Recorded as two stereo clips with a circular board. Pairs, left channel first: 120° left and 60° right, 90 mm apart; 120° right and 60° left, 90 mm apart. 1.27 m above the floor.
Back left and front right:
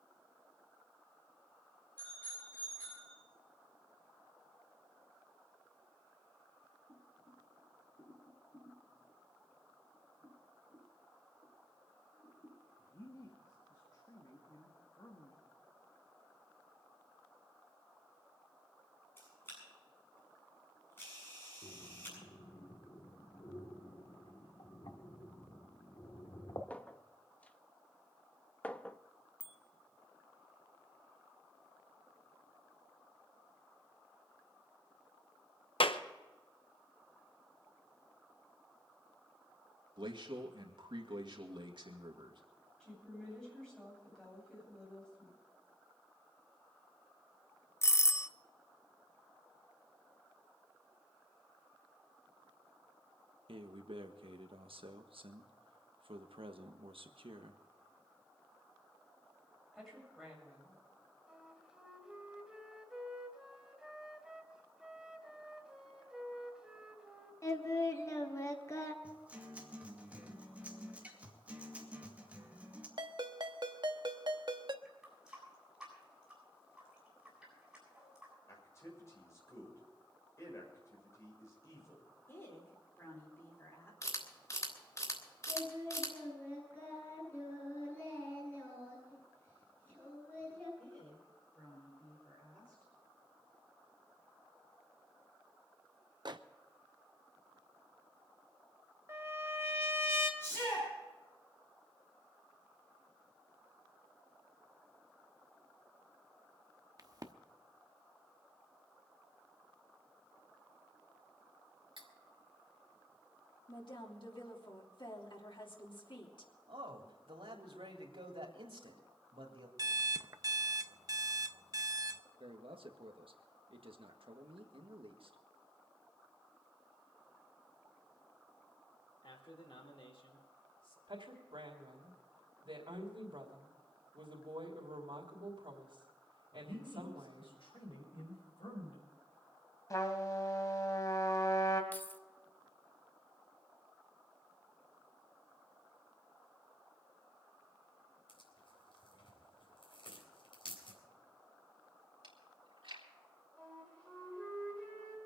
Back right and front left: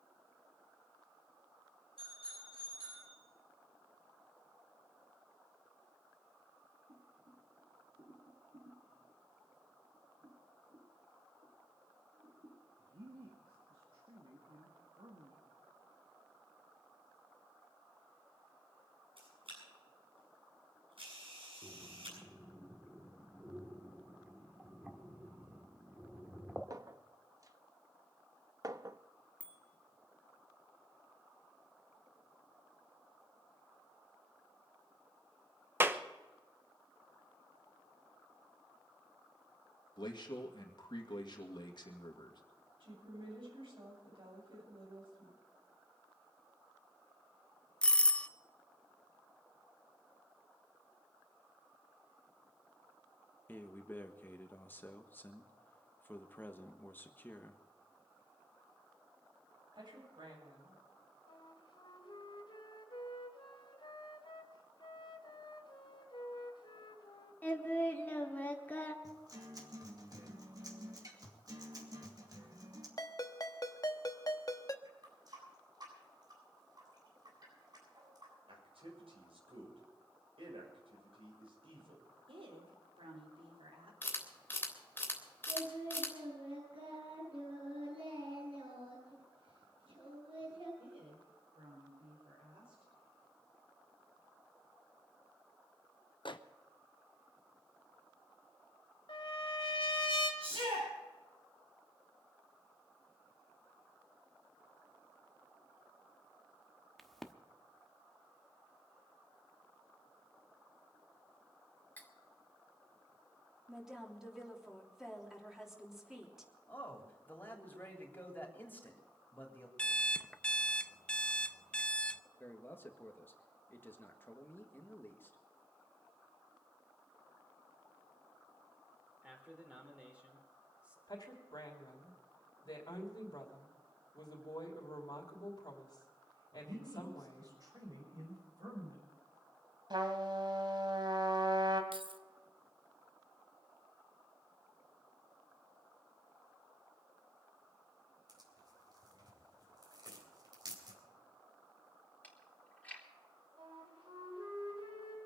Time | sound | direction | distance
2.0 | a bicycle bell | 50° left | 9 m
6.9 | boiling | 75° left | 6.5 m
12.8 | a man speaking | 70° left | 1.8 m
19.2 | a camera shutter | 55° left | 7.5 m
21.6 | breathing | 135° left | 1.6 m
26.7 | a clink | 55° left | 0.7 m
29.4 | a bicycle bell | 165° left | 2 m
35.8 | a clap | 125° left | 0.9 m
40.0 | a man speaking | 85° right | 2.5 m
42.8 | a woman speaking | 35° left | 8.5 m
47.8 | a doorbell | 170° left | 0.5 m
53.5 | a man speaking | 50° right | 1.4 m
59.7 | a woman speaking | 30° left | 8.5 m
61.3 | a flute | 140° right | 2 m
67.4 | singing | 170° left | 1.6 m
69.0 | a guitar | 15° left | 2.5 m
73.0 | a ringtone | 80° right | 1.1 m
74.8 | a running tap | 20° left | 8 m
78.5 | a man speaking | 65° left | 6.5 m
82.3 | a woman speaking | 60° left | 4.5 m
84.0 | a camera shutter | 170° left | 3 m
85.5 | singing | 50° left | 9 m
90.8 | a woman speaking | 45° left | 4.5 m
96.2 | a microwave | 95° right | 0.8 m
99.1 | a trumpet | 115° right | 2 m
100.4 | a shout | 55° left | 9.5 m
107.0 | a crack | 30° right | 1.0 m
112.0 | cutlery clinking | 50° right | 2 m
113.7 | a woman speaking | 145° left | 3.5 m
116.7 | a man speaking | 50° right | 3.5 m
119.8 | an alarm clock | 45° right | 0.6 m
122.4 | a man speaking | 55° right | 1.7 m
129.2 | a man speaking | 135° left | 4 m
131.1 | a woman speaking | 85° right | 3.5 m
136.5 | a man speaking | 100° left | 5 m
139.9 | a trumpet | 75° left | 1.9 m
141.9 | keys jangling | 50° left | 0.8 m
148.3 | tearing paper | 100° left | 4 m
152.2 | chewing | 45° right | 3 m
153.6 | a flute | 45° left | 5.5 m